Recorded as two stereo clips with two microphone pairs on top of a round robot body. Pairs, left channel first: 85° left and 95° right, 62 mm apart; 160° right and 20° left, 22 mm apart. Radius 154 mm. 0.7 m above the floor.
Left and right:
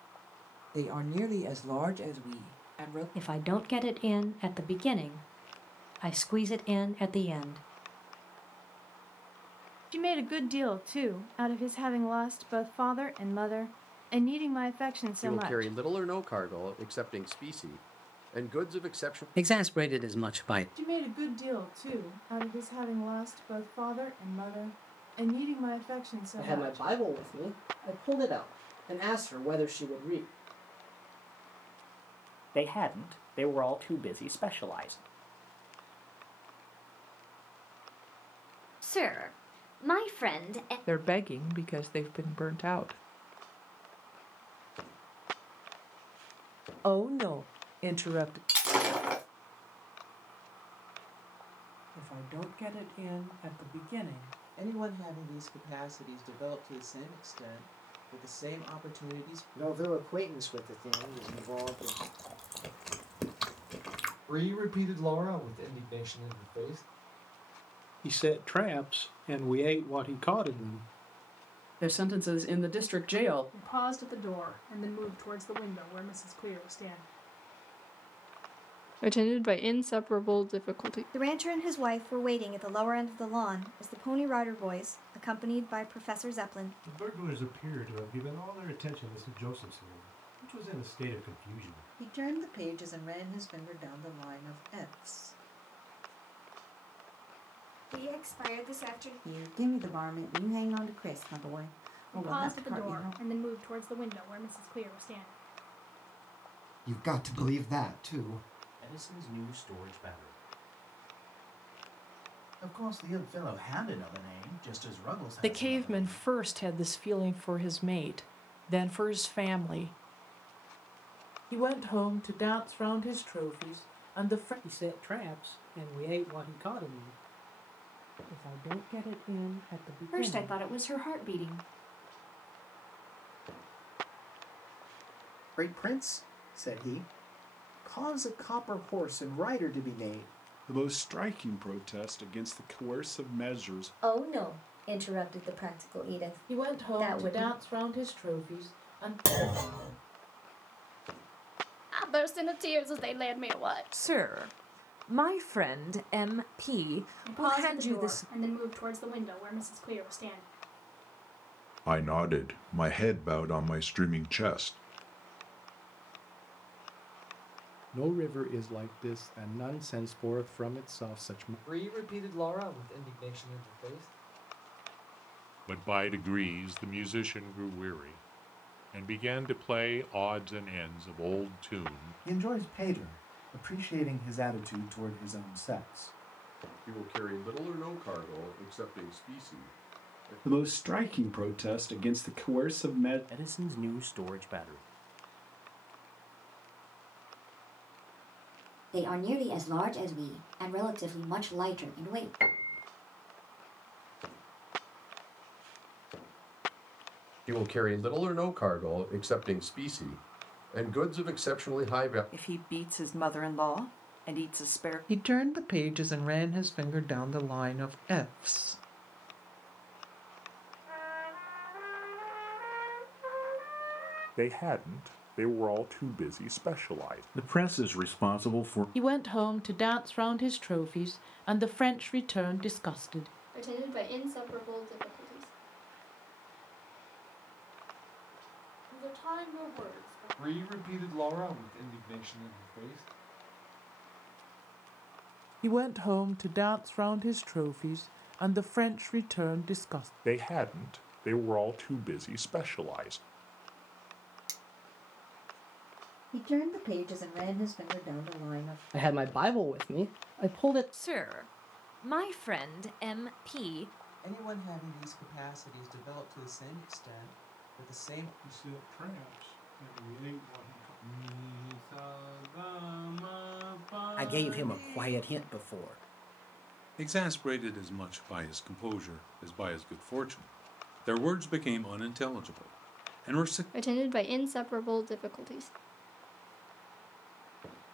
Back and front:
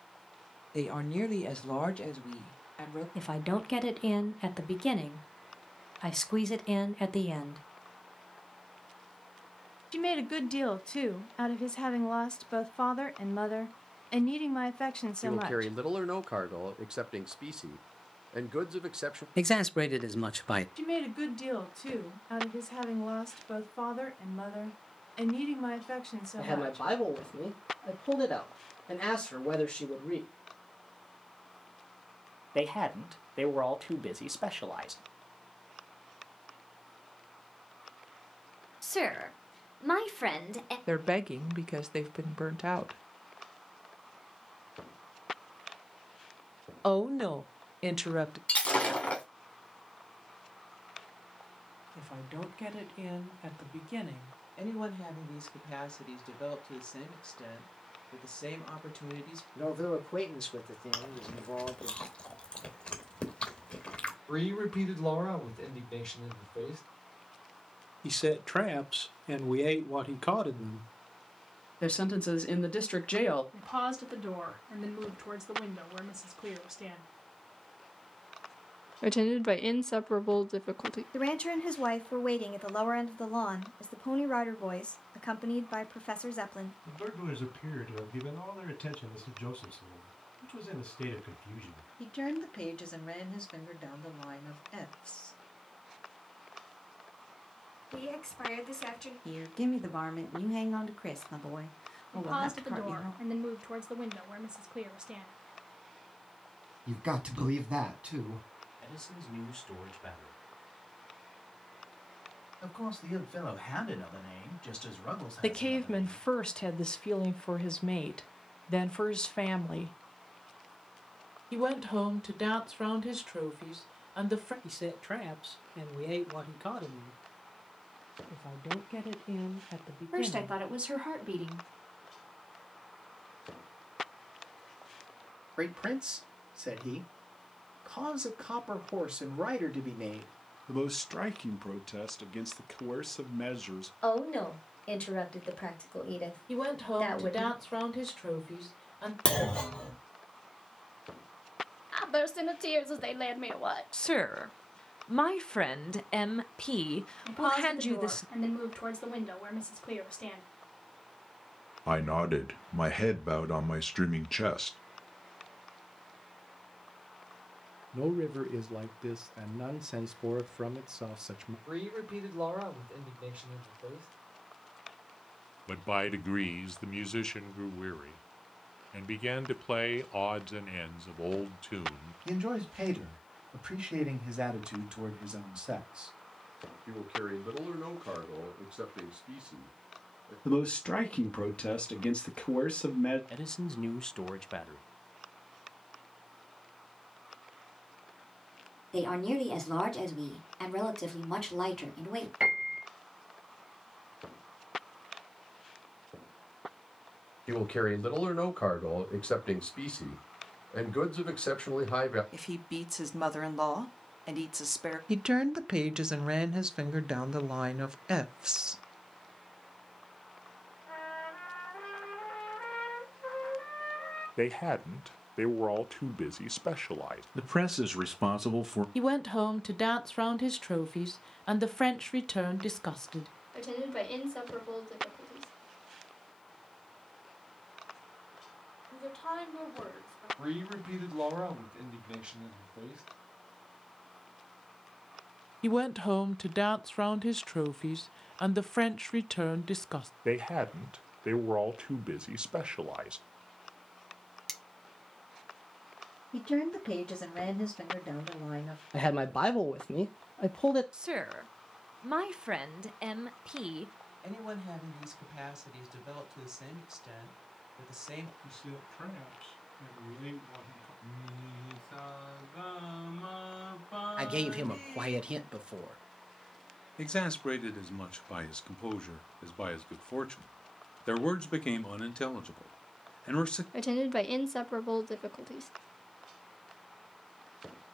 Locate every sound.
0.7 s a woman speaking: 90° right, 0.9 m; by 3.0 s 165° right, 1.3 m
3.1 s a woman speaking: 145° left, 0.9 m
9.9 s a woman speaking: 170° right, 0.8 m
15.2 s a man speaking: 5° right, 0.8 m
19.4 s a man speaking: 175° left, 0.5 m
20.8 s a woman speaking: 95° right, 1.2 m
26.4 s a man speaking: 125° right, 1.6 m
32.5 s a man speaking: 90° left, 1.1 m
38.8 s a woman speaking: 130° left, 1.2 m
40.9 s a woman speaking: 65° left, 0.7 m
46.8 s a woman speaking: 50° right, 0.7 m
48.5 s breaking glass: 165° right, 1.7 m
52.0 s a woman speaking: 45° right, 1.4 m
54.6 s a woman speaking: 120° right, 1.3 m
59.5 s a man speaking: 105° right, 2 m
60.9 s chewing: 170° left, 1.1 m
64.3 s a man speaking: 105° right, 2.5 m
68.0 s a man speaking: 135° left, 1.0 m
71.8 s a woman speaking: 160° right, 1.0 m
73.5 s a woman speaking: 80° left, 1.4 m
79.0 s a woman speaking: 145° left, 0.6 m
81.1 s a woman speaking: 175° right, 0.9 m
86.8 s a man speaking: 150° right, 2.5 m
92.0 s a woman speaking: 135° right, 1.9 m
97.9 s a woman speaking: 90° right, 3 m
99.2 s a woman speaking: 100° right, 1.4 m
102.1 s a woman speaking: 25° right, 0.9 m
106.9 s a man speaking: 10° left, 2.5 m
108.8 s a man speaking: 105° right, 3 m
112.6 s a man speaking: 120° right, 2.5 m
115.4 s a woman speaking: 170° left, 0.9 m
121.5 s a woman speaking: 85° left, 1.7 m
124.6 s a man speaking: 50° right, 1.3 m
128.3 s a woman speaking: 110° right, 0.8 m
130.1 s a woman speaking: 30° left, 1.6 m
135.6 s a man speaking: 65° left, 1.5 m
140.7 s a man speaking: 155° left, 1.0 m
144.0 s a woman speaking: 150° right, 2 m
146.5 s a woman speaking: 80° right, 2 m
149.2 s a clunk: 135° right, 2.5 m
151.9 s a woman speaking: 170° left, 1.1 m
153.9 s a woman speaking: 125° right, 0.7 m
157.2 s a woman speaking: 125° right, 2 m
161.9 s a man speaking: 145° left, 0.7 m
167.9 s a man speaking: 40° left, 0.8 m
171.7 s a man speaking: 10° left, 2.0 m
175.7 s a man speaking: straight behind, 0.6 m
182.2 s a man speaking: 55° left, 1.9 m
186.9 s a man speaking: 5° right, 1.2 m
190.4 s a man speaking: 160° right, 0.9 m
193.3 s a man speaking: 135° right, 0.7 m
198.9 s a woman speaking: 90° right, 2.5 m
202.4 s a piano: 25° right, 1.0 m
207.5 s a man speaking: straight behind, 1.3 m
212.3 s a woman speaking: 105° left, 1.0 m
215.1 s a woman speaking: 20° right, 0.7 m
220.9 s a trumpet: 145° right, 2 m
224.4 s a man speaking: 110° right, 0.7 m
227.3 s a man speaking: 90° left, 0.7 m
228.9 s a woman speaking: 145° left, 0.8 m
233.5 s a woman speaking: 100° right, 2.5 m
238.9 s a woman speaking: 95° right, 2.5 m
240.4 s a man speaking: 20° right, 1.8 m
245.6 s a woman speaking: 100° right, 0.5 m
250.2 s a man speaking: 5° left, 0.8 m
254.5 s cutlery clinking: 80° right, 0.7 m
256.3 s a woman speaking: 125° right, 1.5 m
258.9 s a man speaking: 170° right, 0.6 m
260.9 s a woman speaking: 25° left, 0.7 m
264.2 s a woman speaking: 85° left, 1.8 m
268.4 s a man speaking: 95° right, 3 m
271.0 s singing: 85° right, 2 m
274.2 s a man speaking: 50° left, 0.8 m
277.0 s a man speaking: 175° left, 0.9 m
283.7 s a woman speaking: 150° left, 0.7 m